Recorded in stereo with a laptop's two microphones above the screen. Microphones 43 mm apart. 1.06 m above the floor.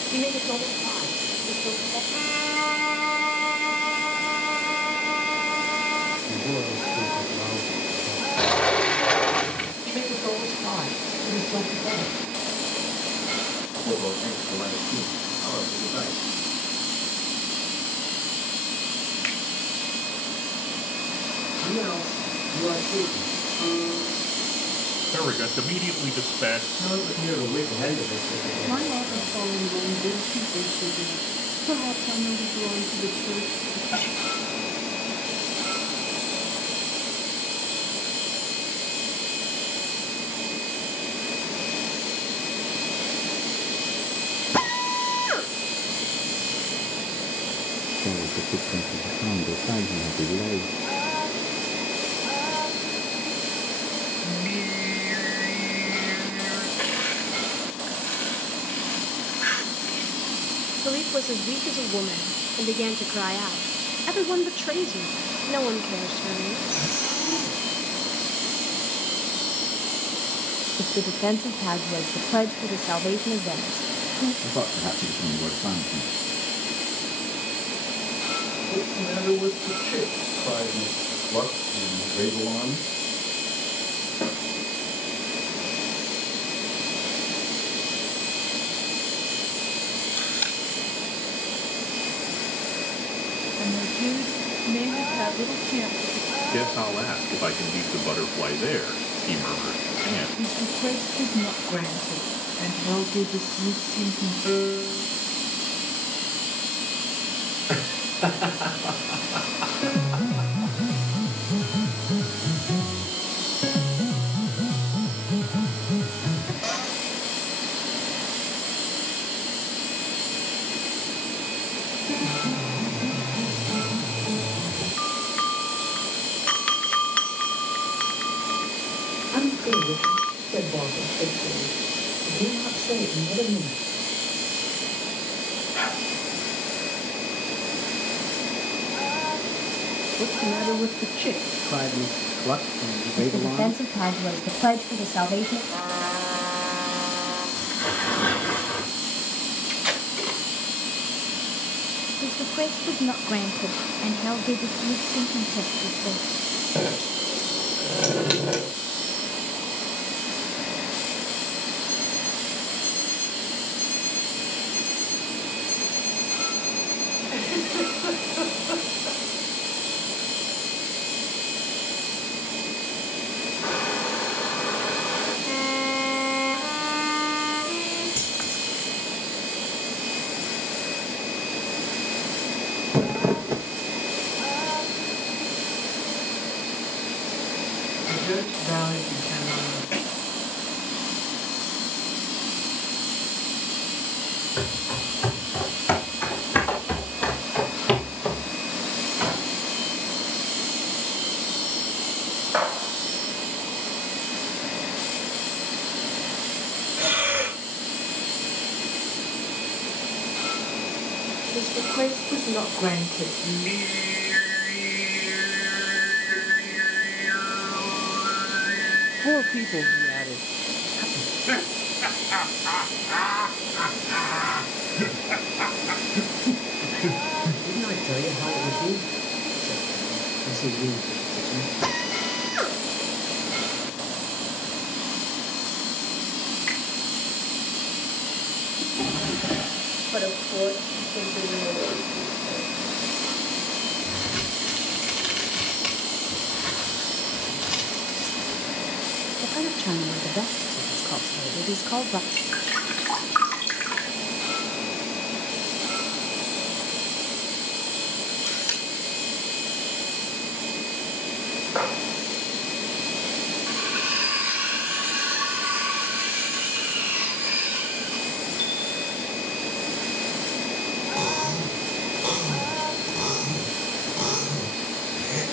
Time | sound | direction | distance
0.1 | a woman speaking | 20° left (ahead or behind) | 1.4 m
2.1 | a violin | 10° left (ahead or behind) | 2 m
6.3 | a man speaking | 70° right (ahead or behind) | 2.5 m
8.4 | a sliding door | 25° left (ahead or behind) | 0.6 m
9.8 | a woman speaking | 30° right (ahead or behind) | 4.5 m
13.8 | a man speaking | 55° left (ahead or behind) | 7 m
19.2 | a finger snap | 85° left | 3 m
21.6 | a man speaking | 85° left | 6.5 m
23.6 | a piano | 55° left (ahead or behind) | 7 m
25.1 | a man speaking | 40° right (ahead or behind) | 1.5 m
26.8 | a man speaking | 45° left (ahead or behind) | 7.5 m
28.7 | a woman speaking | 75° right (ahead or behind) | 1.7 m
33.9 | a guitar | 55° left (ahead or behind) | 1.5 m
44.5 | a drill | 50° left (ahead or behind) | 0.9 m
48.0 | a man speaking | 30° left (ahead or behind) | 0.6 m
54.2 | singing | 30° right (ahead or behind) | 0.9 m
56.8 | crushing | 60° left (ahead or behind) | 1.9 m
60.9 | a woman speaking | 20° right (ahead or behind) | 0.5 m
66.7 | a zipper | 80° left | 6.5 m
70.8 | a woman speaking | 50° left (ahead or behind) | 0.7 m
74.4 | a man speaking | 35° right (ahead or behind) | 1.2 m
78.7 | a man speaking | 50° left (ahead or behind) | 4.5 m
84.2 | a snare drum | 65° left (ahead or behind) | 2.5 m
90.1 | a camera shutter | 50° left (ahead or behind) | 8 m
93.6 | a woman speaking | 40° right (ahead or behind) | 0.7 m
96.4 | a man speaking | 40° left (ahead or behind) | 1.3 m
100.4 | a woman speaking | 25° left (ahead or behind) | 1.7 m
104.5 | a piano | 10° left (ahead or behind) | 0.9 m
107.7 | laughter | 40° right (ahead or behind) | 3.5 m
109.8 | a piano | 10° right (ahead or behind) | 0.7 m
116.6 | a cupboard door | centre (ahead or behind) | 1.7 m
122.1 | a piano | 60° right (ahead or behind) | 6 m
125.0 | a doorbell | 35° left (ahead or behind) | 0.6 m
129.3 | a woman speaking | 55° right (ahead or behind) | 4 m
135.7 | a dog barking | 65° left (ahead or behind) | 3 m
140.2 | a man speaking | 40° right (ahead or behind) | 1.1 m
143.2 | a woman speaking | 65° left (ahead or behind) | 1.6 m
145.7 | a trumpet | 75° right (ahead or behind) | 2.0 m
147.6 | tearing paper | 40° left (ahead or behind) | 7 m
149.7 | tape being pulled | 30° right (ahead or behind) | 3 m
152.2 | a woman speaking | 35° left (ahead or behind) | 0.5 m
156.8 | dripping | 35° right (ahead or behind) | 3.5 m
161.9 | an alarm clock | 55° left (ahead or behind) | 7.5 m
167.3 | a giggle | 70° left (ahead or behind) | 2.5 m
173.6 | crushing | 55° left (ahead or behind) | 6.5 m
175.5 | a violin | 10° left (ahead or behind) | 1.9 m
178.2 | keys jangling | 65° left (ahead or behind) | 3 m
182.9 | crumpling | 80° right | 0.6 m
188.1 | a woman speaking | 40° left (ahead or behind) | 7 m
189.9 | hammering | 75° left (ahead or behind) | 5 m
194.6 | running footsteps | 70° left (ahead or behind) | 4.5 m
199.2 | a gunshot | 60° right (ahead or behind) | 3 m
202.5 | a gunshot | 70° right (ahead or behind) | 4 m
207.0 | breathing | 50° right (ahead or behind) | 0.5 m
211.5 | a woman speaking | 35° left (ahead or behind) | 4 m
213.4 | singing | 30° left (ahead or behind) | 3.5 m
219.2 | a woman speaking | 55° left (ahead or behind) | 0.5 m
221.2 | laughter | 30° left (ahead or behind) | 1.2 m
227.7 | a man speaking | 5° left (ahead or behind) | 1.8 m
231.8 | a drill | 5° right (ahead or behind) | 1.9 m
236.7 | a finger snap | 45° left (ahead or behind) | 7.5 m
238.8 | a drawer | 30° left (ahead or behind) | 0.9 m
240.1 | a woman speaking | 65° right (ahead or behind) | 6 m
244.0 | a crack | 25° right (ahead or behind) | 2.5 m
249.4 | a woman speaking | centre (ahead or behind) | 0.7 m
252.3 | dripping | 50° left (ahead or behind) | 3 m
258.4 | a camera shutter | 85° left | 6.5 m
261.8 | a gunshot | 55° right (ahead or behind) | 3 m
263.7 | cutlery clinking | 65° right (ahead or behind) | 5 m
268.6 | a chime | 30° right (ahead or behind) | 0.8 m
271.2 | cutlery clinking | 55° right (ahead or behind) | 2.5 m